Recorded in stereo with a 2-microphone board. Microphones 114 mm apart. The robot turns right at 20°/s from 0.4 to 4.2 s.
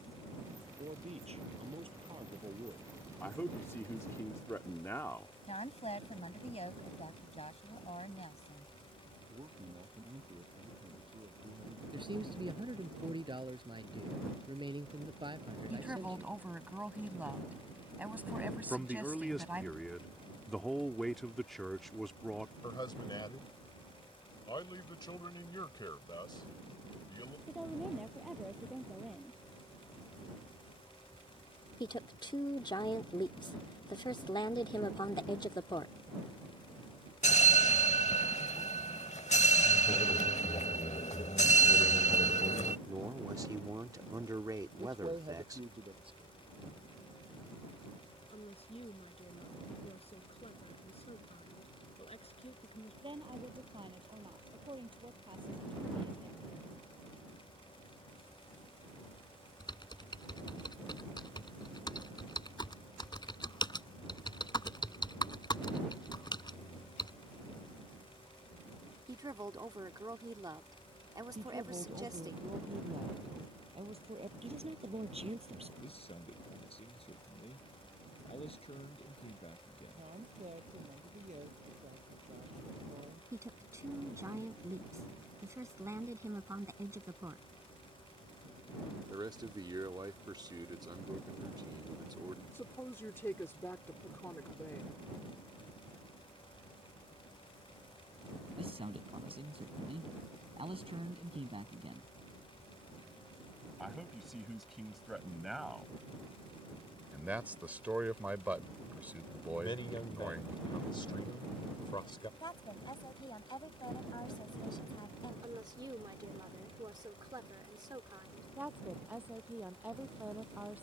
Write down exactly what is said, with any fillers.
Or beech, a most pardonable wood. I hope you see whose king's threatened now. John fled from under the yoke of Doctor Joshua R. Nelson. There seems to be one hundred forty dollars my due, remaining from the five hundred dollars. He dribbled over a girl he loved, and was forever from the earliest that period, the whole weight of the church was brought. Her husband added, I leave the children in your care, Bess. But they'll remain there forever if we don't go in. He took two giant leaps. The first landed him upon the edge of the port. Nor was he one to underrate weather effects. Unless you, my dear mother, who are so clever and so kind, will execute the commission. Then I will decline it or not, according to what passes between me and him. He dribbled over a girl he loved, and was he forever suggesting. Over a girl he loved, and was forever. It is not the Lord Chancellor's. This sounded promising, certainly. Alice turned and came back again. Tom fled from under the yoke of Doctor Joshua. He took two giant leaps. The first landed him upon the edge of the port. The rest of the year, life pursued its unbroken routine with its order. Suppose you take us back to Peconic Bay. This sounded promising, certainly. Alice turned and came back again. I hope you see whose king's threatened now. And that's the story of my button, pursued the boy. Many young men on the stream, Froscott. That's been S O P on every planet our associations have. And unless you, my dear mother, who are so clever and so kind. That's been S O P on every planet our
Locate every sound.
0.8 s a man speaking: 75° right; by 2.9 s 30° right
3.2 s a man speaking: 15° left (ahead or behind); by 5.3 s 25° left (ahead or behind)
5.5 s a woman speaking: 70° left (ahead or behind)
9.3 s a man speaking: 50° right (ahead or behind)
11.9 s a man speaking: 45° right (ahead or behind)
15.7 s a woman speaking: 15° right (ahead or behind)
18.7 s a man speaking: 5° left (ahead or behind)
22.6 s a man speaking: 40° left (ahead or behind)
27.5 s a woman speaking: 5° right (ahead or behind)
31.8 s a woman speaking: 40° left (ahead or behind)
37.2 s a bell: 85° left
42.9 s a man speaking: 30° right (ahead or behind)
44.8 s a man speaking: 50° right (ahead or behind)
48.3 s a woman speaking: 60° left (ahead or behind)
53.0 s a woman speaking: 45° right (ahead or behind)
59.6 s typing on a keyboard: 40° left (ahead or behind)
69.1 s a woman speaking: 35° right (ahead or behind)
71.3 s a woman speaking: 60° right (ahead or behind)
74.4 s a woman speaking: 60° right (ahead or behind)
75.8 s a man speaking: 60° left (ahead or behind)
80.0 s a woman speaking: 85° right
83.3 s a woman speaking: 25° right (ahead or behind)
89.1 s a man speaking: 35° right (ahead or behind)
92.5 s a woman speaking: 20° left (ahead or behind)
98.6 s a man speaking: 55° right (ahead or behind)
103.8 s a man speaking: centre (ahead or behind)
107.1 s a man speaking: 15° right (ahead or behind)
109.6 s a man speaking: 45° left (ahead or behind)
112.4 s a woman speaking: 40° left (ahead or behind)
115.4 s a woman speaking: 35° right (ahead or behind)
118.6 s a woman speaking: 15° right (ahead or behind)